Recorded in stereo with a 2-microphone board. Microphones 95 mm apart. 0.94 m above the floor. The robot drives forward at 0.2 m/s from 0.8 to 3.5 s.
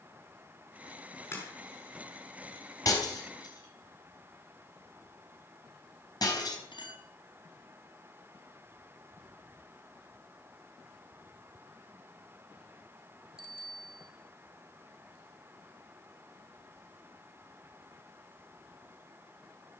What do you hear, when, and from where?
1.3 s a crack: 30° left (ahead or behind), 6.5 m
2.9 s breaking glass: 45° left (ahead or behind), 5 m
6.7 s a clink: 60° left (ahead or behind), 4 m
13.4 s a bicycle bell: 10° right (ahead or behind), 3 m